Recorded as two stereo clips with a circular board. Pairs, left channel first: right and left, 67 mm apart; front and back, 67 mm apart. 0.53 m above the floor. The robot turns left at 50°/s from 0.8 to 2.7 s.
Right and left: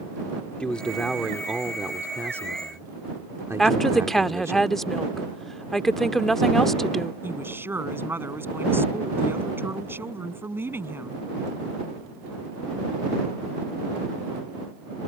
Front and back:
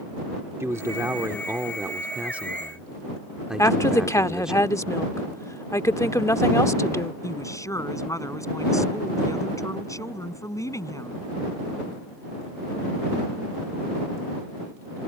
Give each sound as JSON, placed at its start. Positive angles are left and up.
{"t": 0.6, "sound": "a man speaking", "azimuth_deg": -160}
{"t": 3.6, "sound": "a woman speaking", "azimuth_deg": -5}
{"t": 7.2, "sound": "a woman speaking", "azimuth_deg": 35}